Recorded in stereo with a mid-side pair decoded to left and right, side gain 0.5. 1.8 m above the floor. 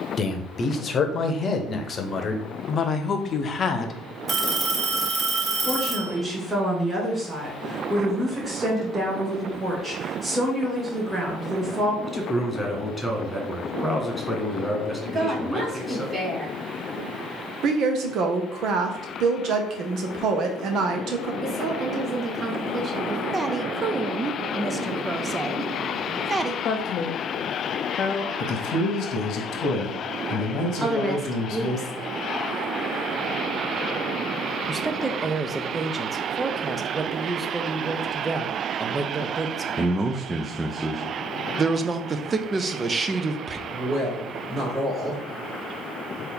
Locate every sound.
0.2 s a man speaking: 40° left, 0.9 m
2.7 s a woman speaking: 45° left, 0.7 m
4.3 s a phone ringing: 25° right, 2 m
5.7 s a woman speaking: 15° right, 2.5 m
12.0 s a man speaking: straight ahead, 1.7 m
15.1 s a woman speaking: 30° right, 2.5 m
17.6 s a woman speaking: 65° right, 1.0 m
21.4 s a woman speaking: 35° right, 1.9 m
23.3 s a woman speaking: 25° right, 0.6 m
26.6 s a woman speaking: 60° left, 0.6 m
28.4 s a man speaking: 65° left, 1.0 m
30.8 s a woman speaking: 35° right, 1.1 m
34.7 s a woman speaking: 25° right, 0.7 m
39.8 s a man speaking: 20° right, 0.5 m
41.6 s a man speaking: 35° right, 0.6 m
43.7 s a woman speaking: 30° right, 2.5 m